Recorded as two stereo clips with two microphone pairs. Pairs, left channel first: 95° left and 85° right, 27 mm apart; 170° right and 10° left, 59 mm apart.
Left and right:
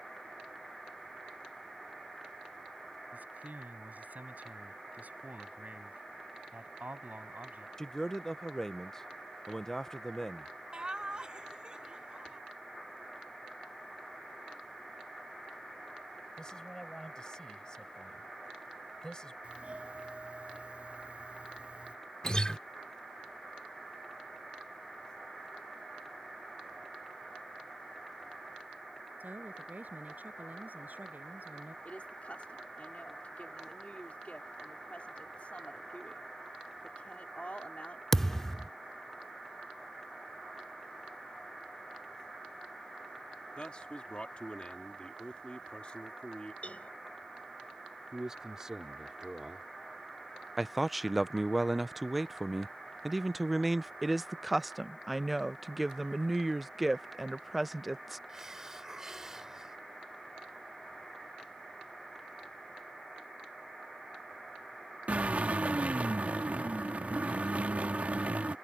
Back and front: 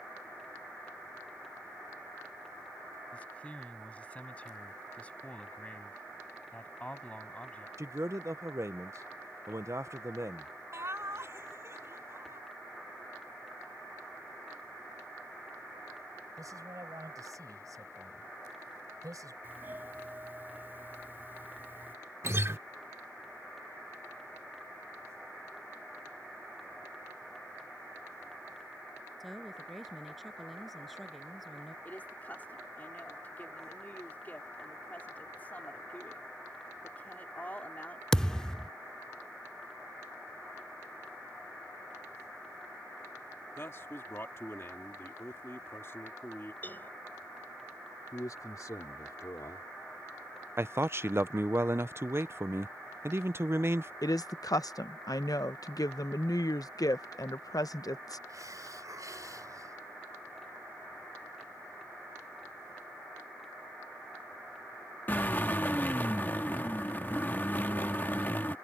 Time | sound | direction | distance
3.1 | a man speaking | 105° right | ?
7.8 | a man speaking | 25° left | ?
10.7 | laughter | 30° right | ?
16.4 | a man speaking | 30° left | ?
19.4 | a doorbell | 50° right | ?
22.2 | a guitar | 40° left | ?
29.2 | a woman speaking | 80° right | ?
31.9 | a woman speaking | 130° left | ?
38.1 | a thud | 140° left | ?
43.6 | a man speaking | 145° left | ?
46.6 | a cowbell | 130° left | ?
48.1 | a man speaking | 155° right | ?
50.6 | a man speaking | straight ahead | ?
54.0 | a woman speaking | 175° right | ?
58.3 | a hiss | 15° right | ?
65.1 | a drill | 115° right | ?